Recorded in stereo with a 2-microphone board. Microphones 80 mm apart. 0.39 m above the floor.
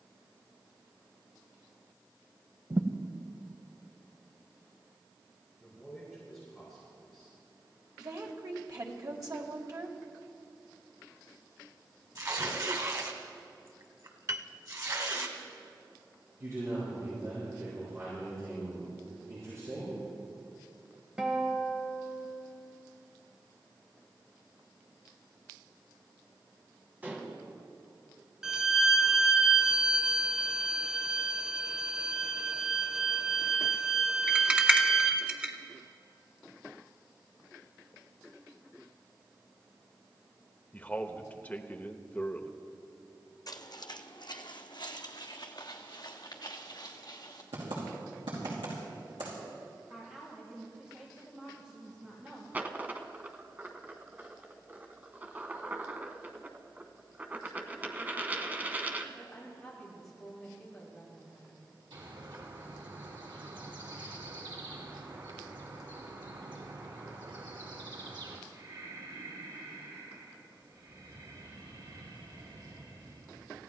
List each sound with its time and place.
2.7 s a thud: 30° right (ahead or behind), 1.0 m
5.6 s a man speaking: centre (ahead or behind), 6 m
8.0 s a woman speaking: 50° right (ahead or behind), 1.6 m
12.2 s tearing paper: 45° right (ahead or behind), 1.8 m
14.3 s a piano: 40° right (ahead or behind), 0.7 m
16.4 s a man speaking: 40° right (ahead or behind), 5.5 m
21.2 s a guitar: 10° right (ahead or behind), 1.7 m
27.0 s dishes clattering: 20° right (ahead or behind), 2 m
28.4 s a violin: 10° right (ahead or behind), 0.7 m
34.3 s a rattle: 15° right (ahead or behind), 1.4 m
40.7 s a man speaking: 20° left (ahead or behind), 0.9 m
43.5 s footsteps: 55° left (ahead or behind), 0.9 m; by 47.4 s 50° left (ahead or behind), 2.5 m
47.5 s typing on a keyboard: 80° right, 5 m
49.9 s a woman speaking: 10° right (ahead or behind), 2 m
52.5 s a dropped coin: 20° right (ahead or behind), 0.9 m
59.1 s a woman speaking: 10° left (ahead or behind), 6.5 m
61.9 s a bird: 80° right, 3 m
68.5 s breathing: 85° right, 5 m